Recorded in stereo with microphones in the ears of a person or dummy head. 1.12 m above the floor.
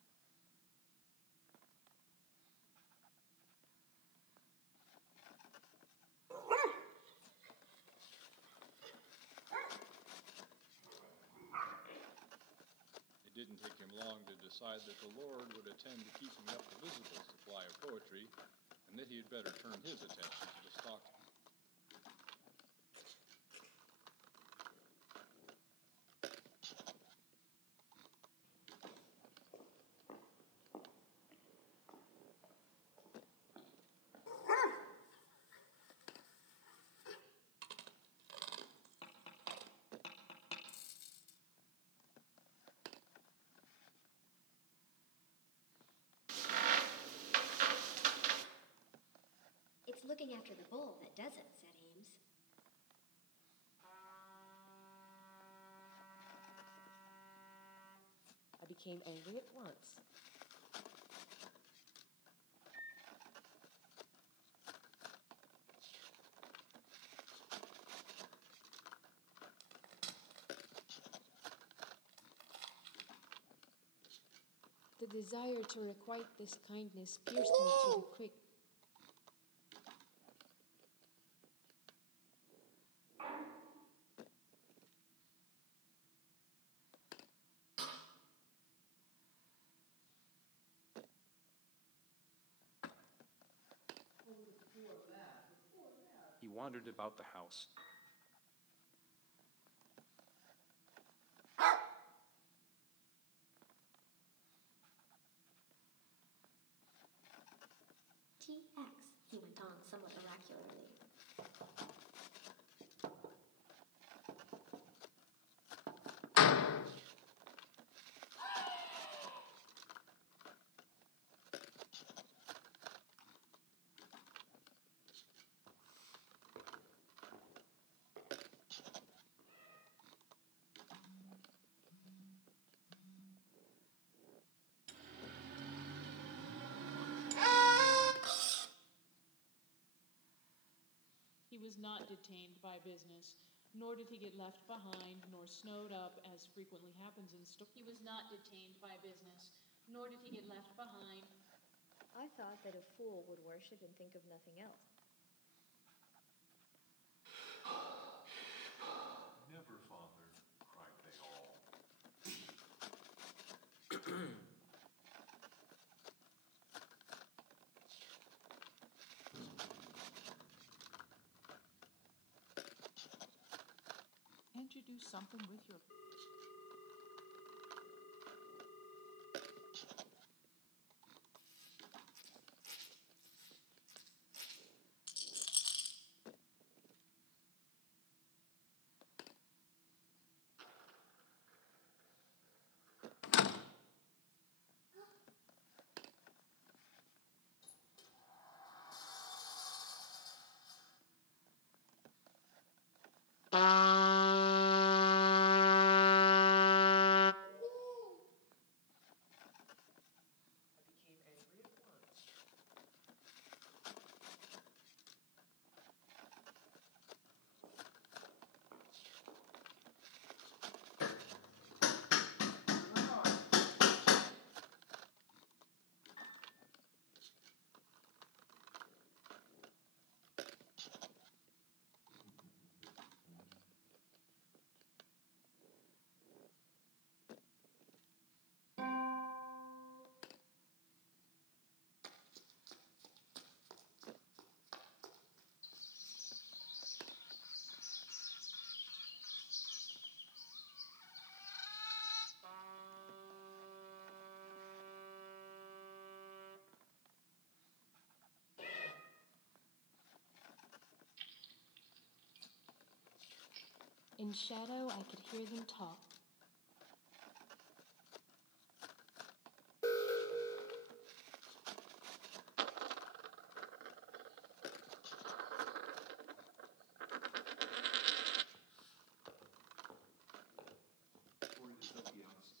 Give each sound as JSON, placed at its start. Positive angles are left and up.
{"t": 6.3, "sound": "a dog barking", "side_deg": -15, "distance_m": 1.2}
{"t": 11.8, "sound": "a pop", "side_deg": 45, "distance_m": 1.8}
{"t": 13.2, "sound": "a man speaking", "side_deg": -20, "distance_m": 0.8}
{"t": 20.2, "sound": "a splash", "side_deg": -55, "distance_m": 9.5}
{"t": 22.9, "sound": "a camera shutter", "side_deg": -30, "distance_m": 9.5}
{"t": 28.4, "sound": "footsteps", "side_deg": 40, "distance_m": 3.5}
{"t": 34.3, "sound": "a dog barking", "side_deg": 65, "distance_m": 1.3}
{"t": 37.6, "sound": "chewing", "side_deg": -50, "distance_m": 1.5}
{"t": 39.0, "sound": "tapping", "side_deg": 25, "distance_m": 3.5}
{"t": 40.7, "sound": "a dropped coin", "side_deg": 50, "distance_m": 1.6}
{"t": 46.3, "sound": "a crack", "side_deg": -40, "distance_m": 2.0}
{"t": 49.9, "sound": "a woman speaking", "side_deg": 45, "distance_m": 2.5}
{"t": 53.8, "sound": "a trumpet", "side_deg": 0, "distance_m": 4.0}
{"t": 58.6, "sound": "a woman speaking", "side_deg": 20, "distance_m": 0.7}
{"t": 62.7, "sound": "a microwave", "side_deg": -15, "distance_m": 2.5}
{"t": 69.6, "sound": "a bell", "side_deg": -60, "distance_m": 1.9}
{"t": 75.0, "sound": "a woman speaking", "side_deg": 20, "distance_m": 0.6}
{"t": 77.4, "sound": "a bird", "side_deg": -65, "distance_m": 0.6}
{"t": 83.2, "sound": "a clunk", "side_deg": -25, "distance_m": 2.5}
{"t": 87.8, "sound": "a snare drum", "side_deg": -80, "distance_m": 7.0}
{"t": 92.8, "sound": "a drawer", "side_deg": 75, "distance_m": 0.9}
{"t": 94.2, "sound": "a man speaking", "side_deg": -75, "distance_m": 7.0}
{"t": 96.4, "sound": "a man speaking", "side_deg": 0, "distance_m": 0.6}
{"t": 97.8, "sound": "a piano", "side_deg": -35, "distance_m": 5.0}
{"t": 101.6, "sound": "a dog barking", "side_deg": -55, "distance_m": 0.9}
{"t": 108.4, "sound": "a woman speaking", "side_deg": -80, "distance_m": 3.0}
{"t": 111.4, "sound": "knocking", "side_deg": -40, "distance_m": 1.2}
{"t": 116.4, "sound": "a door slam", "side_deg": 75, "distance_m": 0.5}
{"t": 118.4, "sound": "a scream", "side_deg": 10, "distance_m": 8.5}
{"t": 123.2, "sound": "crushing", "side_deg": -65, "distance_m": 8.0}
{"t": 125.7, "sound": "footsteps", "side_deg": -40, "distance_m": 4.0}
{"t": 129.4, "sound": "a cat meowing", "side_deg": -30, "distance_m": 7.5}
{"t": 130.9, "sound": "a phone buzzing", "side_deg": 80, "distance_m": 4.5}
{"t": 134.9, "sound": "a siren", "side_deg": -40, "distance_m": 2.5}
{"t": 138.2, "sound": "cutlery clinking", "side_deg": -70, "distance_m": 0.7}
{"t": 141.5, "sound": "a woman speaking", "side_deg": 25, "distance_m": 0.9}
{"t": 147.8, "sound": "a woman speaking", "side_deg": -25, "distance_m": 3.0}
{"t": 150.3, "sound": "a thud", "side_deg": -10, "distance_m": 8.5}
{"t": 152.1, "sound": "a woman speaking", "side_deg": 35, "distance_m": 0.8}
{"t": 157.2, "sound": "breathing", "side_deg": -50, "distance_m": 8.0}
{"t": 159.3, "sound": "a man speaking", "side_deg": 5, "distance_m": 8.0}
{"t": 162.2, "sound": "a clunk", "side_deg": -60, "distance_m": 3.5}
{"t": 163.9, "sound": "throat clearing", "side_deg": 60, "distance_m": 1.3}
{"t": 169.3, "sound": "an explosion", "side_deg": -15, "distance_m": 4.5}
{"t": 174.5, "sound": "a woman speaking", "side_deg": 25, "distance_m": 0.7}
{"t": 175.9, "sound": "a ringtone", "side_deg": 50, "distance_m": 3.0}
{"t": 181.3, "sound": "a camera shutter", "side_deg": -40, "distance_m": 9.0}
{"t": 185.1, "sound": "a rattle", "side_deg": 20, "distance_m": 0.9}
{"t": 190.6, "sound": "a dropped coin", "side_deg": -85, "distance_m": 6.0}
{"t": 193.2, "sound": "a door slam", "side_deg": 55, "distance_m": 0.5}
{"t": 194.9, "sound": "a gasp", "side_deg": -45, "distance_m": 5.0}
{"t": 197.6, "sound": "a sliding door", "side_deg": 25, "distance_m": 3.5}
{"t": 203.5, "sound": "a trumpet", "side_deg": 30, "distance_m": 0.6}
{"t": 207.4, "sound": "a bird", "side_deg": 5, "distance_m": 8.5}
{"t": 210.7, "sound": "a woman speaking", "side_deg": 5, "distance_m": 6.0}
{"t": 217.3, "sound": "footsteps", "side_deg": -75, "distance_m": 3.5}
{"t": 221.0, "sound": "hammering", "side_deg": 65, "distance_m": 0.5}
{"t": 226.2, "sound": "a piano", "side_deg": 30, "distance_m": 5.0}
{"t": 232.1, "sound": "laughter", "side_deg": 30, "distance_m": 2.5}
{"t": 238.8, "sound": "a guitar", "side_deg": -75, "distance_m": 9.5}
{"t": 242.0, "sound": "running footsteps", "side_deg": -40, "distance_m": 3.0}
{"t": 245.6, "sound": "a bird", "side_deg": 15, "distance_m": 1.1}
{"t": 252.4, "sound": "a trumpet", "side_deg": -35, "distance_m": 1.8}
{"t": 258.6, "sound": "a cat meowing", "side_deg": 45, "distance_m": 2.5}
{"t": 261.2, "sound": "keys jangling", "side_deg": -85, "distance_m": 2.5}
{"t": 264.2, "sound": "a woman speaking", "side_deg": 20, "distance_m": 0.9}
{"t": 269.8, "sound": "an alarm", "side_deg": 20, "distance_m": 2.5}
{"t": 272.6, "sound": "a dropped coin", "side_deg": -55, "distance_m": 0.7}
{"t": 278.5, "sound": "footsteps", "side_deg": 5, "distance_m": 3.0}
{"t": 281.6, "sound": "a man speaking", "side_deg": -15, "distance_m": 8.0}